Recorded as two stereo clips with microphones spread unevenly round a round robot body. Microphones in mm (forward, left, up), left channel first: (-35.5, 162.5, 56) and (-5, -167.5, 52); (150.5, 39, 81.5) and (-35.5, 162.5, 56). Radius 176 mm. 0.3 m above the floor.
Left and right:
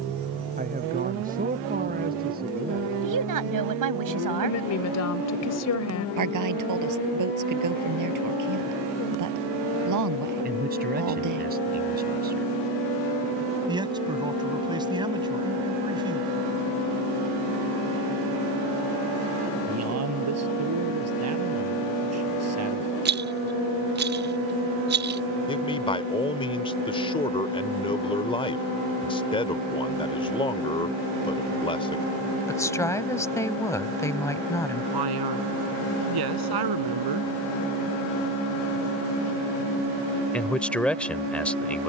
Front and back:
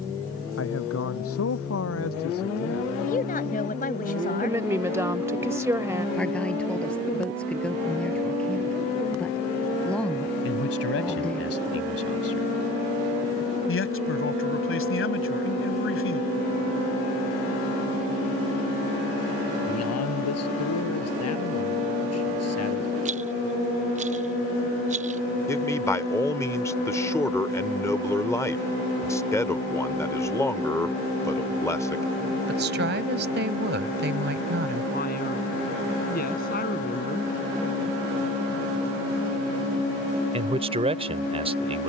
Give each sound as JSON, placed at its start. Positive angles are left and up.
{"t": 0.6, "sound": "a man speaking", "azimuth_deg": -15}
{"t": 3.0, "sound": "a woman speaking", "azimuth_deg": -90}
{"t": 4.4, "sound": "a woman speaking", "azimuth_deg": 75}
{"t": 6.2, "sound": "a woman speaking", "azimuth_deg": -120}
{"t": 10.4, "sound": "a man speaking", "azimuth_deg": -25}
{"t": 13.7, "sound": "a man speaking", "azimuth_deg": -10}
{"t": 19.7, "sound": "a man speaking", "azimuth_deg": -40}
{"t": 23.1, "sound": "a rattle", "azimuth_deg": -145}
{"t": 25.5, "sound": "a man speaking", "azimuth_deg": 40}
{"t": 32.5, "sound": "a woman speaking", "azimuth_deg": 175}
{"t": 34.9, "sound": "a man speaking", "azimuth_deg": -95}
{"t": 40.3, "sound": "a man speaking", "azimuth_deg": 180}